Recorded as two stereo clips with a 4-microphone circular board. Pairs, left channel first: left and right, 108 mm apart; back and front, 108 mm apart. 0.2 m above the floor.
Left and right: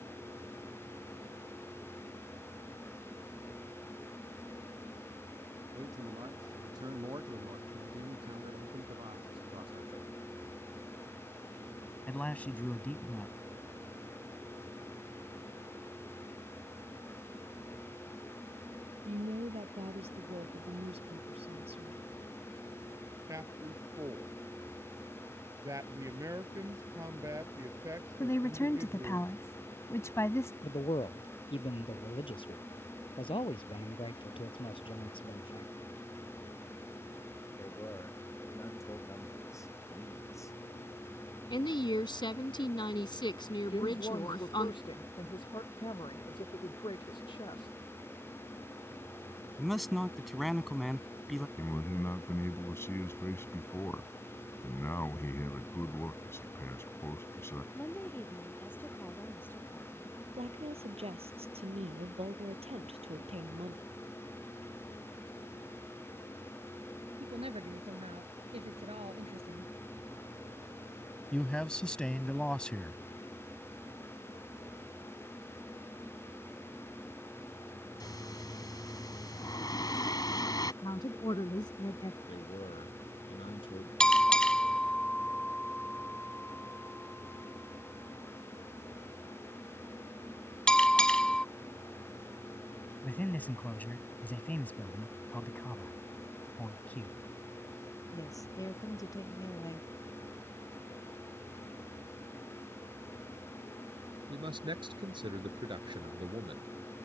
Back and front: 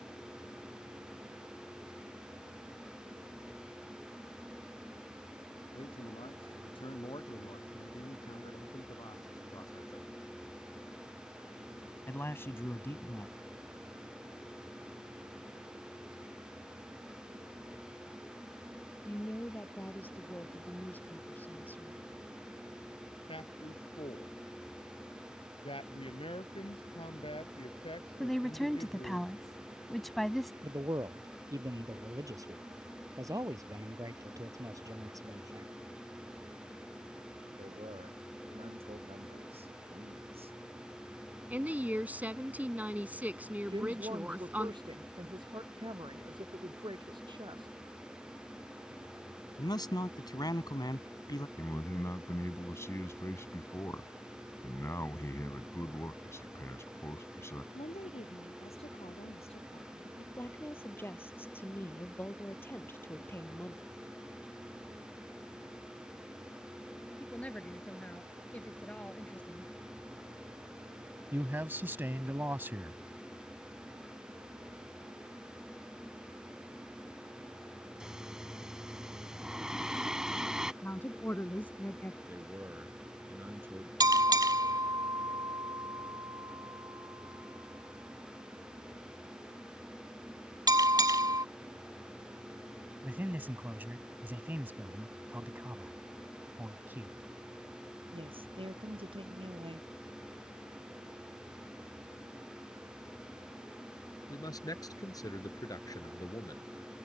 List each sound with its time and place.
5.7 s a man speaking: 145° right; by 10.1 s 120° right
12.1 s a man speaking: 145° left
19.1 s a woman speaking: 105° right
23.3 s a man speaking: 150° right
28.2 s a woman speaking: 95° left
30.6 s a man speaking: 60° left
37.6 s a man speaking: 30° left
41.5 s a woman speaking: 70° left
43.7 s a woman speaking: 45° left
49.6 s a man speaking: straight behind
51.6 s a man speaking: 135° left
57.7 s a woman speaking: 160° left
60.4 s a woman speaking: 110° right
67.2 s a woman speaking: 105° right
71.3 s a man speaking: 25° left
78.0 s breathing: 80° left
80.8 s a woman speaking: 115° left
82.3 s a man speaking: 70° left
84.0 s a bell: 15° left
93.0 s a man speaking: 45° left
98.1 s a woman speaking: 35° left
104.3 s a man speaking: 125° right